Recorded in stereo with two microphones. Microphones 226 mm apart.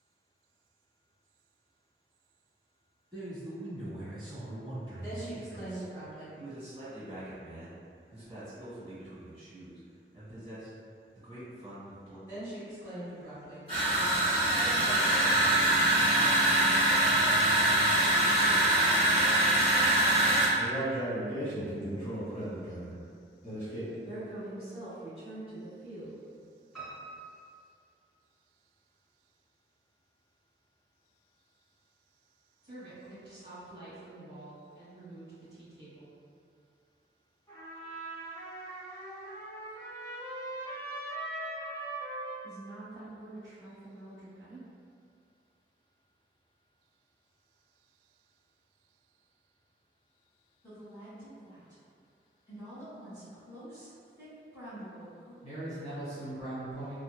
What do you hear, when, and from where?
3.1 s a man speaking: 20° right (ahead or behind), 1.2 m
5.0 s a woman speaking: 15° left (ahead or behind), 1.7 m
6.4 s a man speaking: 30° right (ahead or behind), 1.6 m
12.3 s a woman speaking: 15° left (ahead or behind), 1.6 m
13.7 s crushing: 45° right (ahead or behind), 1.0 m
20.6 s a man speaking: 15° left (ahead or behind), 1.9 m
24.1 s a woman speaking: 25° right (ahead or behind), 1.1 m
26.8 s a piano: centre (ahead or behind), 1.7 m
32.6 s a woman speaking: 40° right (ahead or behind), 1.3 m
37.5 s a trumpet: 15° left (ahead or behind), 0.8 m
42.4 s a woman speaking: 15° right (ahead or behind), 1.1 m
50.6 s a woman speaking: 15° right (ahead or behind), 1.1 m
55.4 s a man speaking: 30° left (ahead or behind), 1.2 m